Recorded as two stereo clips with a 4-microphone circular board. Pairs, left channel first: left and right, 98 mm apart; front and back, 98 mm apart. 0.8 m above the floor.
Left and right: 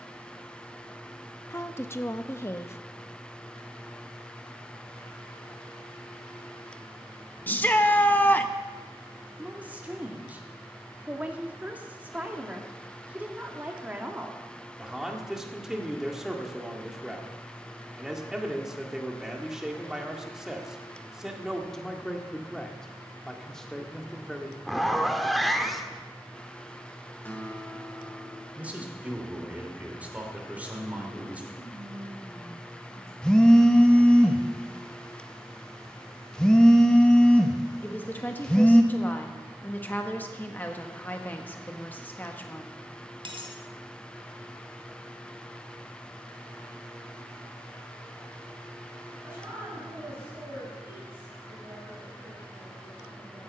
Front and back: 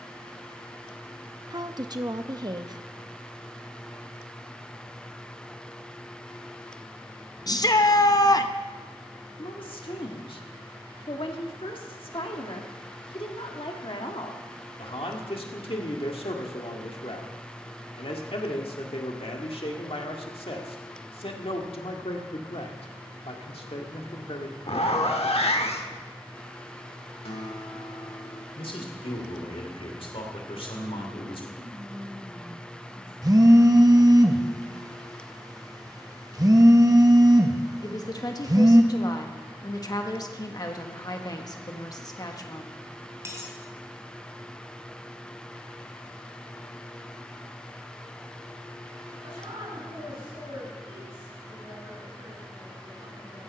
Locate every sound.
1.5 s a woman speaking: 150° left, 0.7 m
7.5 s a shout: 25° left, 0.6 m
9.4 s a woman speaking: 20° right, 1.7 m
14.8 s a man speaking: 5° right, 1.7 m
21.7 s a man speaking: 5° left, 1.6 m
24.7 s a zipper: straight ahead, 1.0 m
27.2 s a guitar: 15° left, 1.5 m
28.6 s a man speaking: 15° right, 2.5 m
31.6 s whispering: 145° right, 2 m
33.2 s a phone buzzing: 170° left, 0.9 m
37.8 s a woman speaking: 25° left, 1.3 m
43.2 s a dropped coin: 120° right, 2.5 m
49.2 s a woman speaking: 155° right, 8 m